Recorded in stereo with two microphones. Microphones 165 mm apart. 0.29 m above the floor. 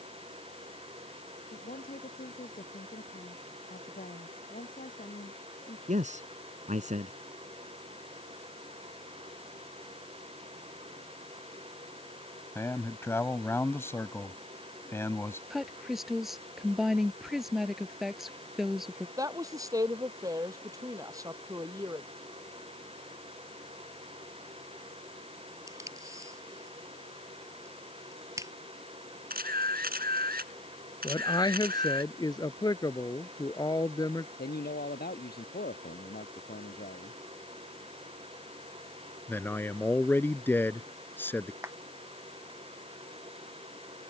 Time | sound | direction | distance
1.5 | a woman speaking | 60° left (ahead or behind) | ?
5.9 | a man speaking | 50° right (ahead or behind) | ?
12.6 | a man speaking | 15° left (ahead or behind) | ?
15.5 | a woman speaking | centre (ahead or behind) | ?
19.2 | a woman speaking | 20° right (ahead or behind) | ?
25.7 | tape being pulled | 20° right (ahead or behind) | ?
29.3 | a camera shutter | 65° right (ahead or behind) | ?
31.0 | a man speaking | 25° left (ahead or behind) | ?
34.4 | a man speaking | 75° left (ahead or behind) | ?
39.3 | a man speaking | 15° left (ahead or behind) | ?
41.6 | a clap | 15° right (ahead or behind) | ?